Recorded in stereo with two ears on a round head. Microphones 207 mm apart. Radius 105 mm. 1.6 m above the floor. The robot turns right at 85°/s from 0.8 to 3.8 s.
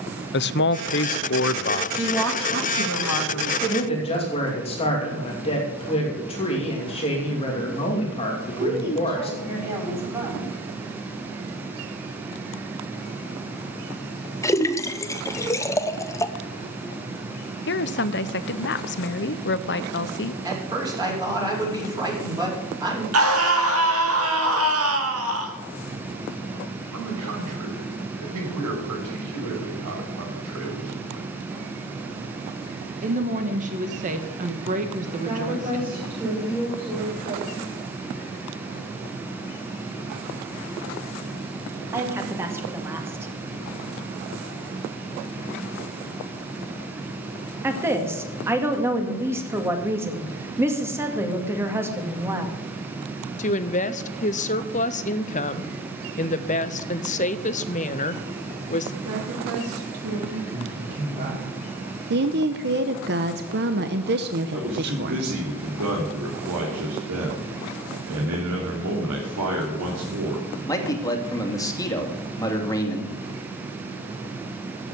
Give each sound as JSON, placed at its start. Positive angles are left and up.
{"t": 0.3, "sound": "a man speaking", "azimuth_deg": 55, "distance_m": 0.5}
{"t": 2.0, "sound": "a woman speaking", "azimuth_deg": -10, "distance_m": 1.9}
{"t": 3.6, "sound": "a man speaking", "side_deg": 10, "distance_m": 2.5}
{"t": 8.6, "sound": "a woman speaking", "side_deg": -10, "distance_m": 8.5}
{"t": 14.4, "sound": "a splash", "side_deg": 15, "distance_m": 0.6}
{"t": 17.7, "sound": "a woman speaking", "side_deg": 50, "distance_m": 0.7}
{"t": 20.4, "sound": "a man speaking", "side_deg": -20, "distance_m": 4.5}
{"t": 23.1, "sound": "a scream", "side_deg": -60, "distance_m": 2.5}
{"t": 26.9, "sound": "a man speaking", "side_deg": -75, "distance_m": 6.5}
{"t": 33.0, "sound": "a woman speaking", "side_deg": -35, "distance_m": 1.2}
{"t": 35.2, "sound": "a woman speaking", "side_deg": -10, "distance_m": 7.5}
{"t": 41.9, "sound": "a woman speaking", "side_deg": -10, "distance_m": 2.0}
{"t": 47.6, "sound": "a woman speaking", "side_deg": -10, "distance_m": 2.0}
{"t": 53.4, "sound": "a woman speaking", "side_deg": 30, "distance_m": 0.7}
{"t": 59.0, "sound": "a woman speaking", "side_deg": -75, "distance_m": 3.5}
{"t": 60.5, "sound": "a man speaking", "side_deg": -35, "distance_m": 3.5}
{"t": 62.1, "sound": "a woman speaking", "side_deg": -45, "distance_m": 0.8}
{"t": 64.5, "sound": "a man speaking", "side_deg": -75, "distance_m": 3.5}
{"t": 70.7, "sound": "a man speaking", "side_deg": 15, "distance_m": 2.5}